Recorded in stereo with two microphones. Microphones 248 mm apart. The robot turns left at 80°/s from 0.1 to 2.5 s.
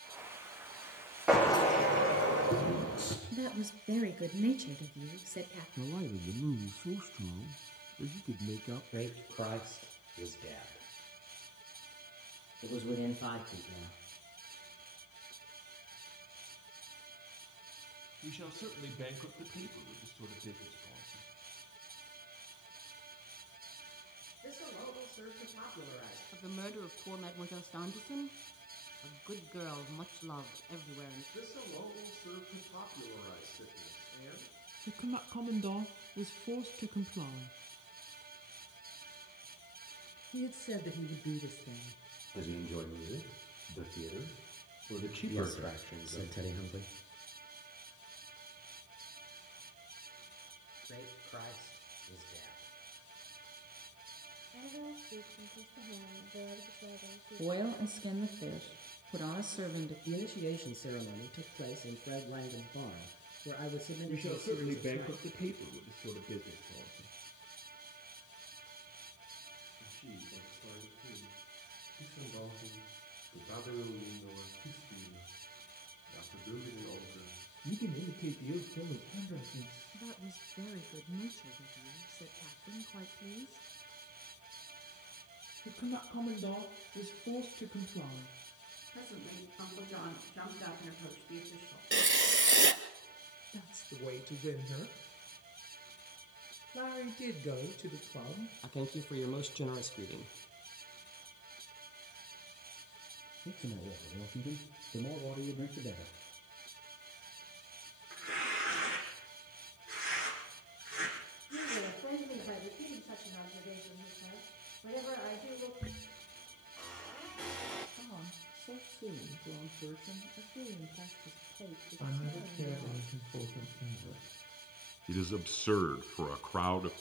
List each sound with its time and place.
1.3 s a drill: 175° right, 4 m; by 3.2 s 85° left, 4 m
3.3 s a woman speaking: 35° right (ahead or behind), 2 m
5.8 s a man speaking: 10° right (ahead or behind), 1.1 m
8.9 s a man speaking: 30° left (ahead or behind), 5 m
12.6 s a man speaking: 60° left (ahead or behind), 5 m
18.2 s a man speaking: centre (ahead or behind), 4.5 m
24.4 s a man speaking: 55° left (ahead or behind), 7.5 m
26.3 s a woman speaking: 5° left (ahead or behind), 1.1 m
31.3 s a man speaking: 65° left (ahead or behind), 6.5 m
34.9 s a woman speaking: 30° right (ahead or behind), 1.1 m
40.3 s a woman speaking: 60° left (ahead or behind), 2.5 m
42.3 s a man speaking: 25° left (ahead or behind), 4 m
45.3 s a man speaking: 15° left (ahead or behind), 2.5 m
50.9 s a man speaking: 50° left (ahead or behind), 5 m
54.5 s a woman speaking: 35° right (ahead or behind), 3.5 m
57.4 s a woman speaking: 20° right (ahead or behind), 2 m
60.0 s a man speaking: 35° left (ahead or behind), 1.8 m
64.1 s a man speaking: 35° left (ahead or behind), 2.5 m
69.8 s a man speaking: 55° left (ahead or behind), 8.5 m
72.0 s a man speaking: 55° left (ahead or behind), 8 m
77.6 s a man speaking: 45° left (ahead or behind), 3 m
79.9 s a woman speaking: 15° left (ahead or behind), 1.5 m
85.7 s a woman speaking: 50° left (ahead or behind), 4 m
88.9 s a woman speaking: 60° left (ahead or behind), 8 m
91.9 s writing: 50° right (ahead or behind), 1.0 m
93.5 s a woman speaking: 35° left (ahead or behind), 2.5 m
98.6 s a man speaking: 20° left (ahead or behind), 1.2 m
103.5 s a man speaking: 20° left (ahead or behind), 2.5 m
108.1 s tearing paper: 55° left (ahead or behind), 6 m
111.5 s a woman speaking: 70° left (ahead or behind), 8.5 m
115.8 s a squeak: 5° left (ahead or behind), 2.0 m
118.0 s a woman speaking: 10° left (ahead or behind), 3.5 m
122.0 s a man speaking: 25° left (ahead or behind), 4.5 m
125.1 s a man speaking: 5° left (ahead or behind), 1.1 m